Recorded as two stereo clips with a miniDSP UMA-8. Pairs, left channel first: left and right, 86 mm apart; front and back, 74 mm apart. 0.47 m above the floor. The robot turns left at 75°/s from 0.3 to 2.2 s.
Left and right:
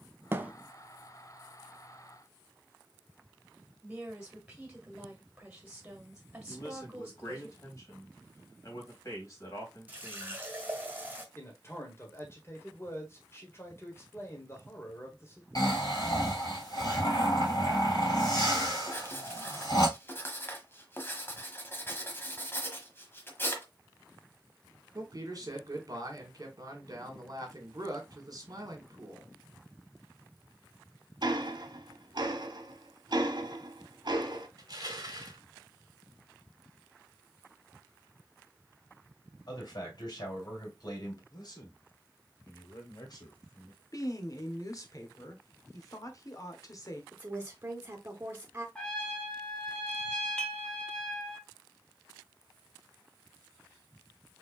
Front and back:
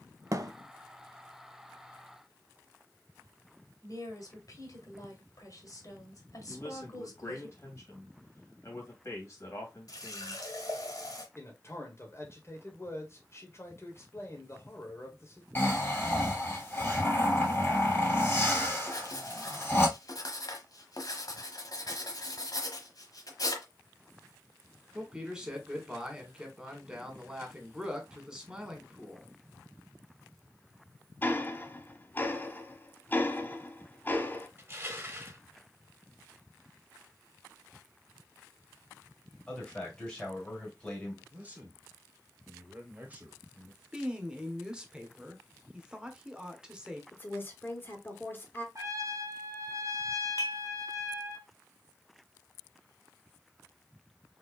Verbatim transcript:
Mirrors repeated the life of precious stones, and he listened with great attention, and with a face that often changed. In a torrent of agitated words, she tried to explain the horror of the situation. Well, Peter said goodbye and kept on down the Laughing Brook to the Smiling Pool. Other factors, however, have played in... Listen, when you read an excerpt... Being a newspaper, he thought he ought to say... It's whisperings at the horse... At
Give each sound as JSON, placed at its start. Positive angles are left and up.
{"t": 0.3, "sound": "a thud", "azimuth_deg": -145, "distance_m": 0.5}
{"t": 3.8, "sound": "a woman speaking", "azimuth_deg": -15, "distance_m": 1.6}
{"t": 6.5, "sound": "a man speaking", "azimuth_deg": 45, "distance_m": 3.0}
{"t": 9.9, "sound": "a running tap", "azimuth_deg": -20, "distance_m": 1.4}
{"t": 11.3, "sound": "a man speaking", "azimuth_deg": 40, "distance_m": 1.7}
{"t": 15.6, "sound": "snoring", "azimuth_deg": 60, "distance_m": 2.5}
{"t": 18.9, "sound": "writing", "azimuth_deg": 30, "distance_m": 1.1}
{"t": 24.9, "sound": "a man speaking", "azimuth_deg": -105, "distance_m": 1.6}
{"t": 31.2, "sound": "ticking", "azimuth_deg": -60, "distance_m": 0.7}
{"t": 34.6, "sound": "crushing", "azimuth_deg": -125, "distance_m": 1.5}
{"t": 39.5, "sound": "a man speaking", "azimuth_deg": 75, "distance_m": 2.5}
{"t": 41.3, "sound": "a man speaking", "azimuth_deg": 115, "distance_m": 1.8}
{"t": 43.9, "sound": "a woman speaking", "azimuth_deg": 105, "distance_m": 1.0}
{"t": 47.1, "sound": "a woman speaking", "azimuth_deg": -35, "distance_m": 1.2}
{"t": 48.8, "sound": "a trumpet", "azimuth_deg": 165, "distance_m": 1.4}
{"t": 50.4, "sound": "dishes clattering", "azimuth_deg": 10, "distance_m": 0.8}